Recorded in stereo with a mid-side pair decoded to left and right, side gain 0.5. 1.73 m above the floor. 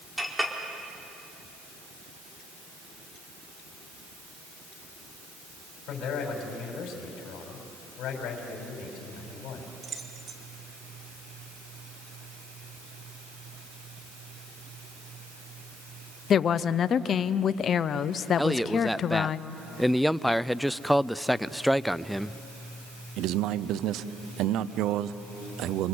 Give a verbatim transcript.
From there, I went to the University of Toronto, where I graduated in eighteen ninety-one. There was another game with arrows that Elliot was characterized. Was at bat, and the umpire had just called the second strike on him. It is my business and not yours. I will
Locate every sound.
0.2 s a clink: 5° right, 4 m
5.9 s a man speaking: 70° left, 6 m
9.8 s keys jangling: 40° right, 2.5 m
16.3 s a woman speaking: 50° left, 0.8 m
18.4 s a man speaking: 5° left, 0.5 m
23.2 s a man speaking: 70° right, 0.8 m